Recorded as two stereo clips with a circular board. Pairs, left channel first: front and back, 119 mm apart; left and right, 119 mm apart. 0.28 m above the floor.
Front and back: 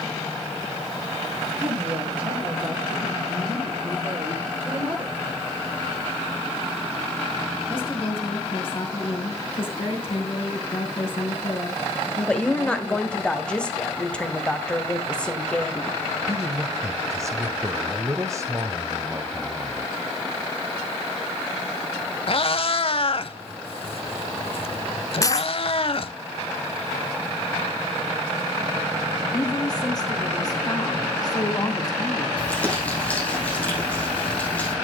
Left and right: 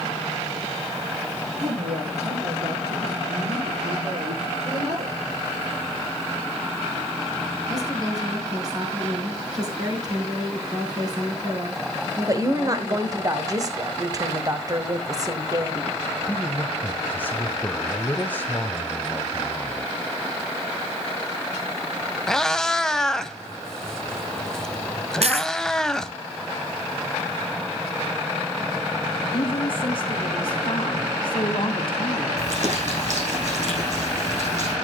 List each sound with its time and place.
1.6 s a woman speaking: 105° right, 8.5 m
7.7 s a woman speaking: 35° right, 3.5 m
12.3 s a woman speaking: 75° right, 1.6 m
16.3 s a man speaking: 150° left, 1.0 m
22.3 s a cat meowing: 5° left, 0.8 m
25.2 s a dropped coin: 60° right, 0.7 m
29.3 s a woman speaking: 50° left, 2.5 m
32.4 s crumpling: 80° right, 6.5 m